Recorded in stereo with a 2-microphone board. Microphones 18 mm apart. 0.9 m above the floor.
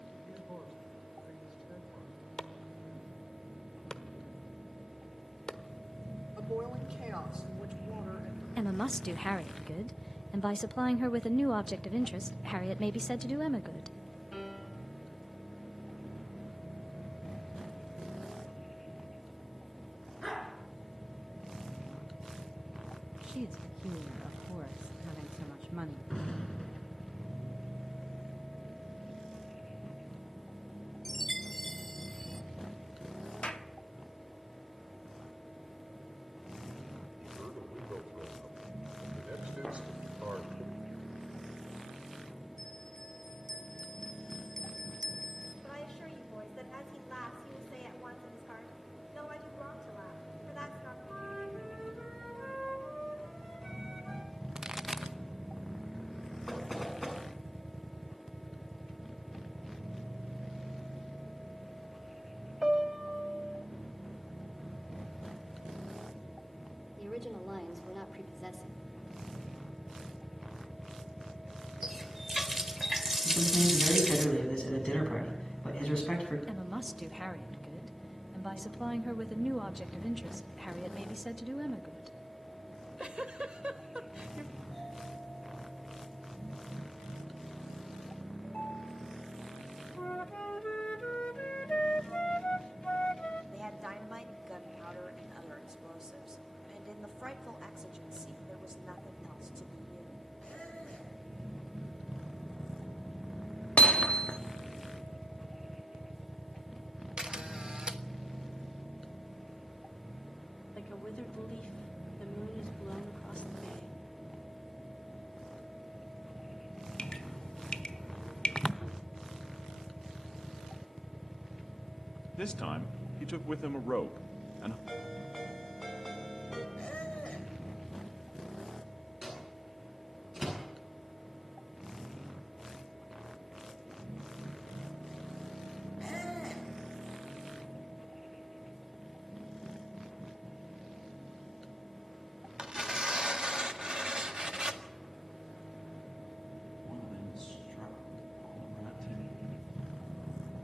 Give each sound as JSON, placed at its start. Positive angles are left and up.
{"t": 0.2, "sound": "a man speaking", "side_deg": -5, "distance_m": 4.5}
{"t": 2.4, "sound": "chopping", "side_deg": 40, "distance_m": 1.2}
{"t": 6.4, "sound": "a woman speaking", "side_deg": -45, "distance_m": 3.0}
{"t": 8.6, "sound": "a woman speaking", "side_deg": 20, "distance_m": 0.5}
{"t": 14.3, "sound": "a piano", "side_deg": 0, "distance_m": 1.2}
{"t": 20.2, "sound": "a dog barking", "side_deg": 25, "distance_m": 5.0}
{"t": 23.2, "sound": "a woman speaking", "side_deg": -55, "distance_m": 0.7}
{"t": 26.1, "sound": "an explosion", "side_deg": 55, "distance_m": 2.0}
{"t": 31.1, "sound": "a chime", "side_deg": 15, "distance_m": 1.0}
{"t": 33.4, "sound": "a clap", "side_deg": 80, "distance_m": 1.0}
{"t": 37.2, "sound": "a man speaking", "side_deg": -75, "distance_m": 3.5}
{"t": 39.6, "sound": "a thud", "side_deg": 55, "distance_m": 6.0}
{"t": 42.6, "sound": "a bell", "side_deg": 20, "distance_m": 4.0}
{"t": 45.6, "sound": "a woman speaking", "side_deg": 30, "distance_m": 3.5}
{"t": 51.1, "sound": "a flute", "side_deg": 15, "distance_m": 9.0}
{"t": 54.5, "sound": "a pop", "side_deg": -30, "distance_m": 0.9}
{"t": 56.5, "sound": "knocking", "side_deg": 5, "distance_m": 7.0}
{"t": 62.6, "sound": "a piano", "side_deg": -35, "distance_m": 1.8}
{"t": 67.0, "sound": "a woman speaking", "side_deg": 0, "distance_m": 2.5}
{"t": 71.8, "sound": "a running tap", "side_deg": -15, "distance_m": 2.0}
{"t": 73.2, "sound": "a man speaking", "side_deg": 55, "distance_m": 6.0}
{"t": 76.5, "sound": "a woman speaking", "side_deg": 0, "distance_m": 1.5}
{"t": 82.7, "sound": "a giggle", "side_deg": -70, "distance_m": 1.4}
{"t": 84.5, "sound": "a doorbell", "side_deg": 20, "distance_m": 7.0}
{"t": 88.4, "sound": "a ringtone", "side_deg": 80, "distance_m": 8.5}
{"t": 90.0, "sound": "a flute", "side_deg": 60, "distance_m": 0.8}
{"t": 93.5, "sound": "a woman speaking", "side_deg": -35, "distance_m": 1.9}
{"t": 100.4, "sound": "a squeak", "side_deg": 80, "distance_m": 7.0}
{"t": 103.8, "sound": "hammering", "side_deg": 85, "distance_m": 1.0}
{"t": 107.2, "sound": "a camera shutter", "side_deg": -55, "distance_m": 1.1}
{"t": 110.8, "sound": "a woman speaking", "side_deg": 65, "distance_m": 1.9}
{"t": 117.0, "sound": "dripping", "side_deg": 55, "distance_m": 0.8}
{"t": 118.8, "sound": "tapping", "side_deg": 75, "distance_m": 3.5}
{"t": 122.4, "sound": "a man speaking", "side_deg": 40, "distance_m": 0.8}
{"t": 124.9, "sound": "a ringtone", "side_deg": 20, "distance_m": 6.0}
{"t": 126.8, "sound": "a squeak", "side_deg": 85, "distance_m": 3.5}
{"t": 129.2, "sound": "a microwave", "side_deg": 0, "distance_m": 9.0}
{"t": 136.0, "sound": "a squeak", "side_deg": -5, "distance_m": 6.0}
{"t": 142.6, "sound": "tearing paper", "side_deg": -55, "distance_m": 1.7}
{"t": 146.8, "sound": "a man speaking", "side_deg": 40, "distance_m": 8.0}